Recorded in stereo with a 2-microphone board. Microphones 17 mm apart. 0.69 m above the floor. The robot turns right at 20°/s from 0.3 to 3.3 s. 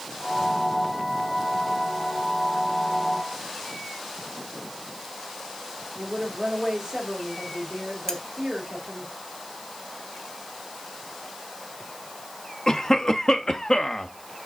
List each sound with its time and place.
6.0 s a woman speaking: 15° right (ahead or behind), 4 m
8.1 s cutlery clinking: 45° left (ahead or behind), 1.3 m
12.7 s a cough: 50° left (ahead or behind), 0.8 m